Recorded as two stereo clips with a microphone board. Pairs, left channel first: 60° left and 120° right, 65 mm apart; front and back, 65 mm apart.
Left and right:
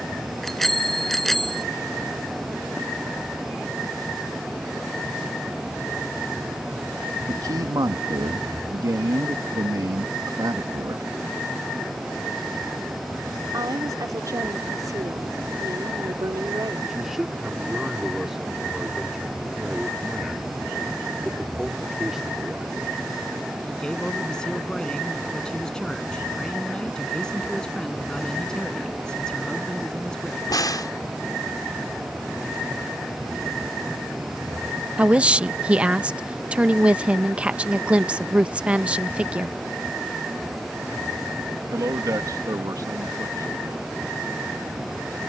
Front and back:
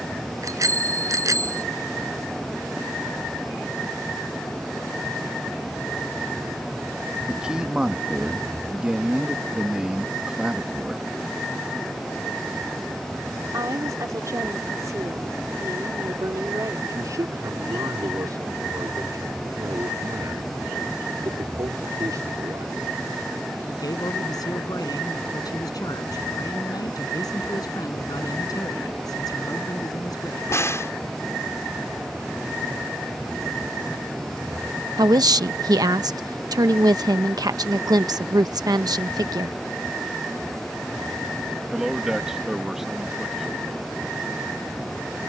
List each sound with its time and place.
0.4 s a bicycle bell: 145° left
7.3 s a man speaking: 100° right
13.5 s a woman speaking: 145° right
16.9 s a man speaking: 155° left
23.7 s a man speaking: 20° right
30.5 s a crack: 45° left
35.0 s a woman speaking: 170° left
41.7 s a man speaking: 95° right